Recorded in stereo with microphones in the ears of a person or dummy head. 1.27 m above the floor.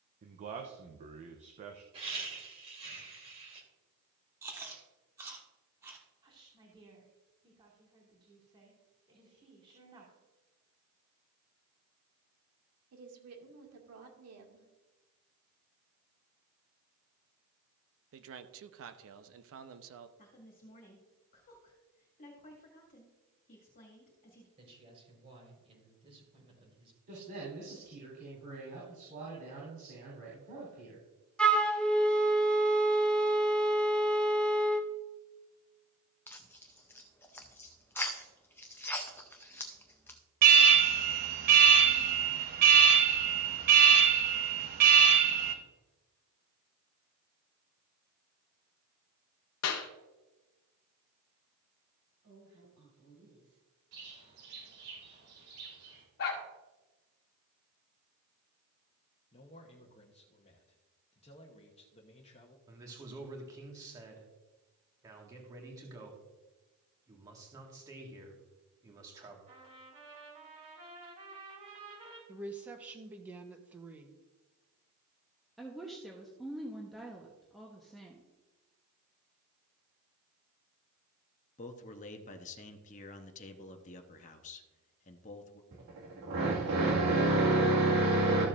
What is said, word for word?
In Glastonbury, especially. Hush, my dear. You thought you heard the Jew say, "It is he, sure enough." It is written with a broad nib. They drank two cocktails and found themselves. Happened this morning. Cook! And I'd quite forgotten, he explained as he. And she asked him why, in the disappointment of his. Just then, Missus Teeter came hurrying up and squatted down in the sand right in front of Peter. Oh, how awful it is. No more immigrants were met, until I reached the main travel. When this was over, the king said, "Now get ready to go. You must not stay here. You must travel." The reception began at three. I wish there was only one dialect, all the same. Both were laid by the same peer on the table of the upper house, and both were.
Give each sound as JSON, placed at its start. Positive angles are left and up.
{"t": 0.2, "sound": "a man speaking", "side_deg": -40, "distance_m": 0.7}
{"t": 1.9, "sound": "laughter", "side_deg": -30, "distance_m": 3.0}
{"t": 4.4, "sound": "chewing", "side_deg": -15, "distance_m": 1.5}
{"t": 6.2, "sound": "a woman speaking", "side_deg": -30, "distance_m": 2.5}
{"t": 12.9, "sound": "a woman speaking", "side_deg": -75, "distance_m": 2.0}
{"t": 18.1, "sound": "a man speaking", "side_deg": -65, "distance_m": 0.8}
{"t": 20.2, "sound": "a woman speaking", "side_deg": 40, "distance_m": 2.0}
{"t": 24.6, "sound": "a man speaking", "side_deg": -30, "distance_m": 4.5}
{"t": 27.1, "sound": "a man speaking", "side_deg": -50, "distance_m": 3.5}
{"t": 31.4, "sound": "a flute", "side_deg": 5, "distance_m": 0.5}
{"t": 36.3, "sound": "tearing paper", "side_deg": 5, "distance_m": 0.6}
{"t": 40.4, "sound": "an alarm", "side_deg": -50, "distance_m": 0.9}
{"t": 49.6, "sound": "a clap", "side_deg": 80, "distance_m": 0.9}
{"t": 52.2, "sound": "a woman speaking", "side_deg": -70, "distance_m": 5.0}
{"t": 53.9, "sound": "a bird", "side_deg": -85, "distance_m": 3.5}
{"t": 56.2, "sound": "a dog barking", "side_deg": 45, "distance_m": 1.6}
{"t": 59.3, "sound": "a man speaking", "side_deg": 30, "distance_m": 1.0}
{"t": 62.7, "sound": "a man speaking", "side_deg": -20, "distance_m": 1.8}
{"t": 69.5, "sound": "a trumpet", "side_deg": -35, "distance_m": 4.5}
{"t": 72.3, "sound": "a woman speaking", "side_deg": -5, "distance_m": 1.0}
{"t": 75.6, "sound": "a woman speaking", "side_deg": 0, "distance_m": 1.0}
{"t": 81.6, "sound": "a man speaking", "side_deg": 40, "distance_m": 0.8}
{"t": 85.7, "sound": "a drill", "side_deg": -60, "distance_m": 2.0}